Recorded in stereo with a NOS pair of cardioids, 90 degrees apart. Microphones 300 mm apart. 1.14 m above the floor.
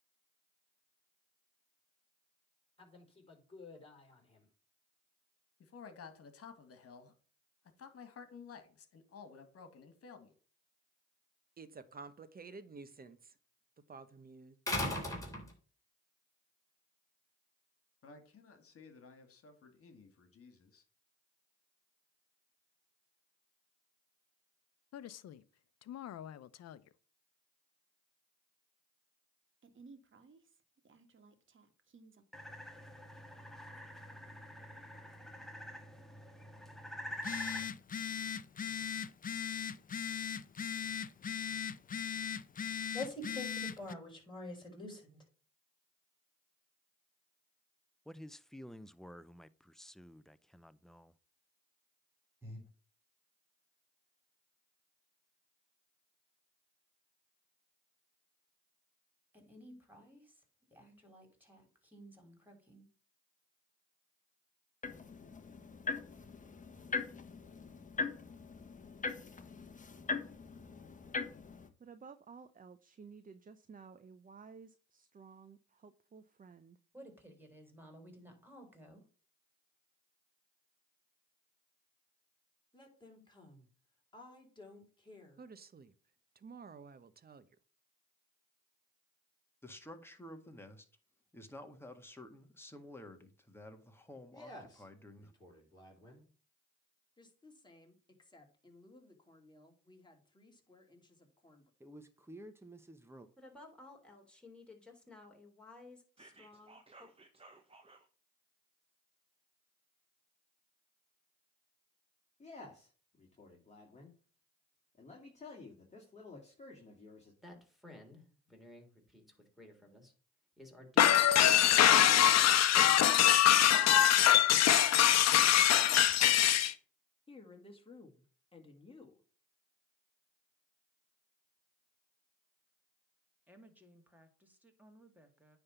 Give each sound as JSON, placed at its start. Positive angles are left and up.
{"t": 2.8, "sound": "a man speaking", "azimuth_deg": 20, "distance_m": 4.0}
{"t": 5.6, "sound": "a man speaking", "azimuth_deg": 60, "distance_m": 1.9}
{"t": 11.6, "sound": "a woman speaking", "azimuth_deg": -30, "distance_m": 1.1}
{"t": 14.7, "sound": "a door slam", "azimuth_deg": 10, "distance_m": 3.5}
{"t": 18.0, "sound": "a man speaking", "azimuth_deg": 55, "distance_m": 2.0}
{"t": 24.9, "sound": "a woman speaking", "azimuth_deg": 65, "distance_m": 0.8}
{"t": 29.6, "sound": "a woman speaking", "azimuth_deg": -45, "distance_m": 1.8}
{"t": 32.3, "sound": "a bird", "azimuth_deg": 0, "distance_m": 1.5}
{"t": 37.1, "sound": "a phone buzzing", "azimuth_deg": 30, "distance_m": 0.5}
{"t": 42.9, "sound": "a woman speaking", "azimuth_deg": 15, "distance_m": 5.5}
{"t": 48.0, "sound": "a man speaking", "azimuth_deg": 0, "distance_m": 0.5}
{"t": 52.4, "sound": "breathing", "azimuth_deg": -10, "distance_m": 3.5}
{"t": 59.3, "sound": "a woman speaking", "azimuth_deg": -5, "distance_m": 4.0}
{"t": 64.8, "sound": "ticking", "azimuth_deg": 30, "distance_m": 1.1}
{"t": 71.8, "sound": "a woman speaking", "azimuth_deg": -30, "distance_m": 0.7}
{"t": 76.9, "sound": "a woman speaking", "azimuth_deg": -5, "distance_m": 3.5}
{"t": 82.7, "sound": "a woman speaking", "azimuth_deg": 15, "distance_m": 4.0}
{"t": 85.4, "sound": "a woman speaking", "azimuth_deg": -35, "distance_m": 0.9}
{"t": 89.6, "sound": "a man speaking", "azimuth_deg": 10, "distance_m": 1.7}
{"t": 94.3, "sound": "a man speaking", "azimuth_deg": 15, "distance_m": 3.5}
{"t": 97.2, "sound": "a woman speaking", "azimuth_deg": 15, "distance_m": 2.5}
{"t": 101.8, "sound": "a man speaking", "azimuth_deg": -10, "distance_m": 0.8}
{"t": 103.4, "sound": "a woman speaking", "azimuth_deg": 5, "distance_m": 3.0}
{"t": 106.2, "sound": "whispering", "azimuth_deg": -20, "distance_m": 1.0}
{"t": 112.4, "sound": "a man speaking", "azimuth_deg": 25, "distance_m": 2.5}
{"t": 117.4, "sound": "a man speaking", "azimuth_deg": 0, "distance_m": 3.0}
{"t": 121.0, "sound": "breaking glass", "azimuth_deg": 70, "distance_m": 0.9}
{"t": 127.3, "sound": "a woman speaking", "azimuth_deg": 20, "distance_m": 2.0}
{"t": 133.5, "sound": "a woman speaking", "azimuth_deg": -5, "distance_m": 2.5}